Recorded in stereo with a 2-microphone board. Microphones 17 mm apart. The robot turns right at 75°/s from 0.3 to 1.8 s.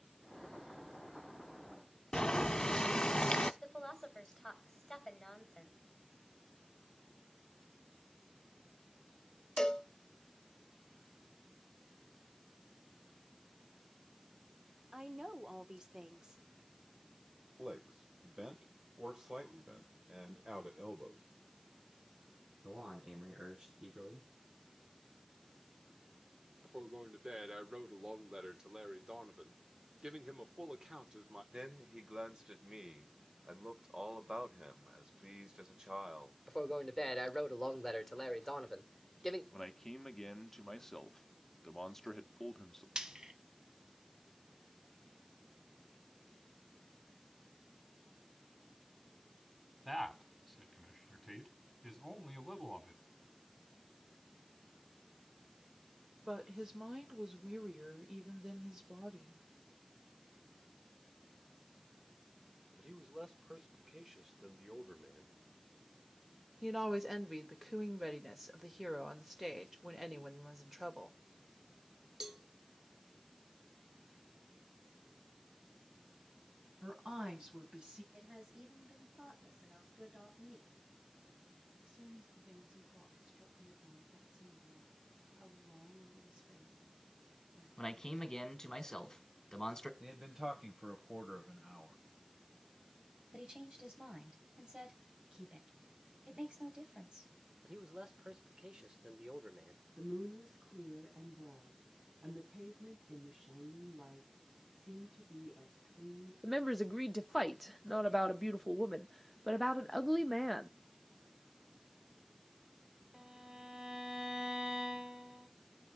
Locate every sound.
2.1 s boiling: 50° left (ahead or behind), 0.7 m
3.6 s a woman speaking: 15° left (ahead or behind), 2.5 m
9.6 s a cowbell: 45° left (ahead or behind), 1.1 m
14.9 s a woman speaking: 50° right (ahead or behind), 1.2 m
17.6 s a man speaking: 60° right (ahead or behind), 2 m
22.6 s a man speaking: 85° right, 6 m
26.6 s a man speaking: 50° right (ahead or behind), 1.8 m
31.5 s a man speaking: 55° right (ahead or behind), 1.8 m
36.5 s a man speaking: 5° left (ahead or behind), 1.7 m
39.5 s a man speaking: 20° left (ahead or behind), 0.9 m
43.0 s frying: 50° right (ahead or behind), 0.9 m
49.9 s a man speaking: 15° right (ahead or behind), 3 m
56.3 s a woman speaking: 40° right (ahead or behind), 2.5 m
62.8 s a man speaking: 35° right (ahead or behind), 1.8 m
66.6 s a woman speaking: 15° right (ahead or behind), 1.8 m
72.2 s a cowbell: 25° right (ahead or behind), 1.2 m
76.8 s a woman speaking: 70° right (ahead or behind), 5 m
78.1 s a woman speaking: 75° right (ahead or behind), 4 m
81.8 s a woman speaking: 70° right (ahead or behind), 6.5 m
87.8 s a man speaking: 25° left (ahead or behind), 2 m
90.0 s a man speaking: 50° right (ahead or behind), 2.5 m
93.3 s a woman speaking: 65° right (ahead or behind), 3.5 m
97.6 s a man speaking: 55° right (ahead or behind), 1.6 m
100.0 s a woman speaking: 75° right (ahead or behind), 4.5 m
106.4 s a woman speaking: centre (ahead or behind), 0.7 m
113.1 s a violin: 45° right (ahead or behind), 1.3 m